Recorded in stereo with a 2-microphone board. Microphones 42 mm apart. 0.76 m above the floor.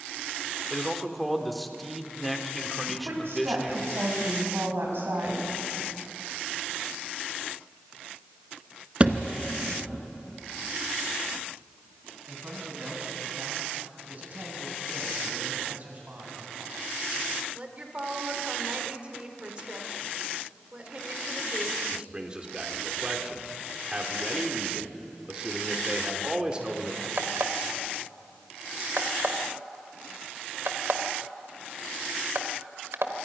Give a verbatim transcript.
It is also called the steed-necked incarnation What of Vishnu. steps help you fall outside? A parental note at the top. This tank will fill if any passersby. Let your followers on ninety-three for tips. What can your crew do? This brings us back to the question. Have we any reason, assuming that they have always held an opinion?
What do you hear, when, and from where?
0.7 s a man speaking: centre (ahead or behind), 1.7 m
2.9 s a woman speaking: 75° right (ahead or behind), 5 m
9.0 s a thud: 30° right (ahead or behind), 1.2 m
12.3 s a man speaking: 45° right (ahead or behind), 6.5 m
17.6 s a woman speaking: 30° right (ahead or behind), 3 m
21.9 s a man speaking: 20° right (ahead or behind), 3 m
27.2 s an alarm clock: 80° right, 1.4 m